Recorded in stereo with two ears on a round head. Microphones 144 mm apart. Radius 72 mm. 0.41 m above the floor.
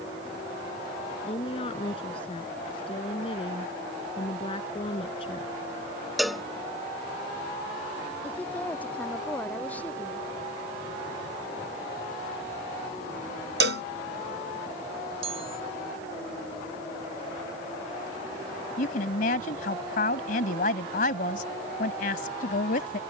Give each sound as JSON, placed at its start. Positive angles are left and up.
{"t": 1.2, "sound": "a woman speaking", "side_deg": 35}
{"t": 6.2, "sound": "a cowbell", "side_deg": 0}
{"t": 8.2, "sound": "a woman speaking", "side_deg": 10}
{"t": 13.6, "sound": "a cowbell", "side_deg": -80}
{"t": 15.2, "sound": "a chime", "side_deg": -35}
{"t": 18.8, "sound": "a woman speaking", "side_deg": 55}